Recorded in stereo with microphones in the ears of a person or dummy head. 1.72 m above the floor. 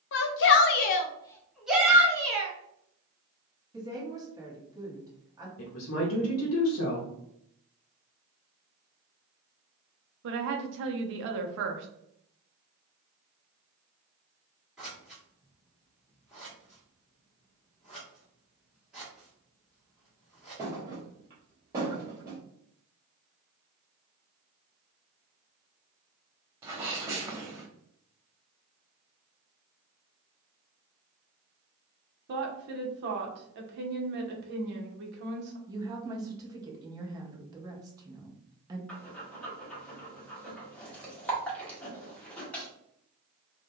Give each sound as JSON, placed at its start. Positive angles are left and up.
{"t": 0.1, "sound": "a shout", "side_deg": 65, "distance_m": 0.7}
{"t": 3.7, "sound": "a woman speaking", "side_deg": -20, "distance_m": 1.5}
{"t": 5.6, "sound": "a woman speaking", "side_deg": 70, "distance_m": 0.7}
{"t": 10.2, "sound": "a woman speaking", "side_deg": -65, "distance_m": 0.6}
{"t": 14.8, "sound": "scissors", "side_deg": 0, "distance_m": 1.5}
{"t": 20.6, "sound": "a thud", "side_deg": -20, "distance_m": 1.3}
{"t": 26.6, "sound": "a sneeze", "side_deg": -15, "distance_m": 1.0}
{"t": 32.3, "sound": "a woman speaking", "side_deg": -55, "distance_m": 0.9}
{"t": 35.7, "sound": "a woman speaking", "side_deg": -20, "distance_m": 0.9}
{"t": 38.9, "sound": "breathing", "side_deg": 5, "distance_m": 1.0}